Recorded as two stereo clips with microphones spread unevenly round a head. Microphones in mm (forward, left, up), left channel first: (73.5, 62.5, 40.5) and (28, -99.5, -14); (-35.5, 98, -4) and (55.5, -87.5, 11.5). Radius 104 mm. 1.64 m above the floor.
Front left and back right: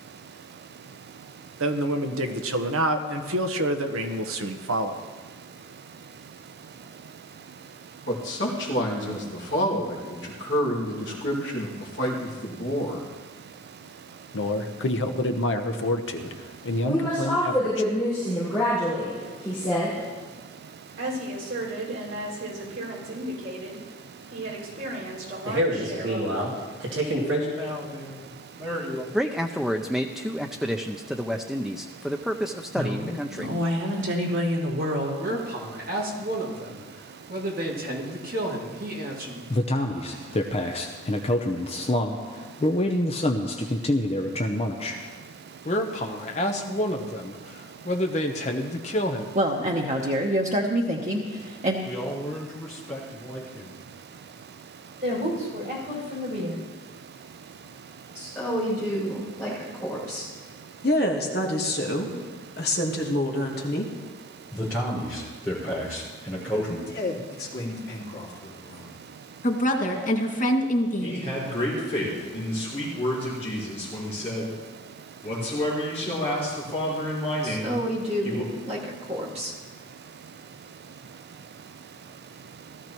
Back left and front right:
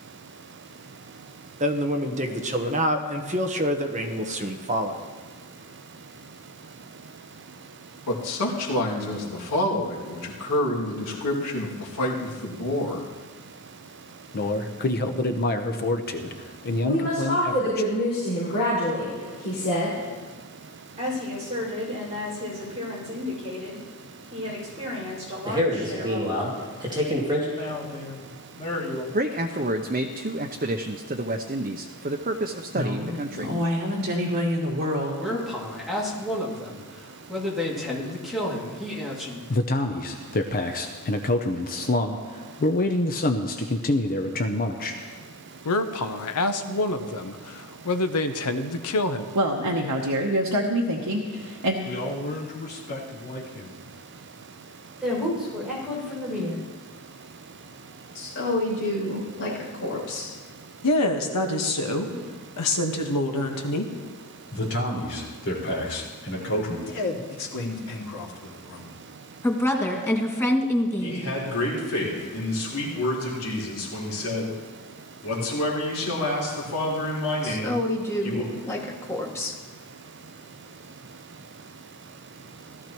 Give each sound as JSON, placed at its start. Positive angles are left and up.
{"t": 1.6, "sound": "a man speaking", "azimuth_deg": -120, "distance_m": 1.0}
{"t": 8.1, "sound": "a man speaking", "azimuth_deg": 110, "distance_m": 2.5}
{"t": 14.3, "sound": "a man speaking", "azimuth_deg": 70, "distance_m": 0.9}
{"t": 16.8, "sound": "a woman speaking", "azimuth_deg": 150, "distance_m": 5.0}
{"t": 21.0, "sound": "a woman speaking", "azimuth_deg": -125, "distance_m": 5.0}
{"t": 25.4, "sound": "a man speaking", "azimuth_deg": -135, "distance_m": 2.5}
{"t": 27.6, "sound": "a man speaking", "azimuth_deg": 180, "distance_m": 2.5}
{"t": 29.1, "sound": "a man speaking", "azimuth_deg": -15, "distance_m": 0.6}
{"t": 32.7, "sound": "a woman speaking", "azimuth_deg": -110, "distance_m": 4.5}
{"t": 35.2, "sound": "a man speaking", "azimuth_deg": -155, "distance_m": 2.5}
{"t": 39.5, "sound": "a man speaking", "azimuth_deg": 75, "distance_m": 0.7}
{"t": 45.6, "sound": "a man speaking", "azimuth_deg": 115, "distance_m": 0.9}
{"t": 49.4, "sound": "a woman speaking", "azimuth_deg": -60, "distance_m": 1.0}
{"t": 51.8, "sound": "a man speaking", "azimuth_deg": 160, "distance_m": 3.5}
{"t": 55.0, "sound": "a woman speaking", "azimuth_deg": -150, "distance_m": 6.0}
{"t": 58.1, "sound": "a woman speaking", "azimuth_deg": 155, "distance_m": 7.0}
{"t": 60.8, "sound": "a woman speaking", "azimuth_deg": 120, "distance_m": 1.5}
{"t": 64.5, "sound": "a man speaking", "azimuth_deg": 155, "distance_m": 5.0}
{"t": 66.9, "sound": "a man speaking", "azimuth_deg": 120, "distance_m": 3.5}
{"t": 69.4, "sound": "a woman speaking", "azimuth_deg": 40, "distance_m": 2.0}
{"t": 71.0, "sound": "a man speaking", "azimuth_deg": 140, "distance_m": 4.0}
{"t": 77.4, "sound": "a woman speaking", "azimuth_deg": -165, "distance_m": 2.0}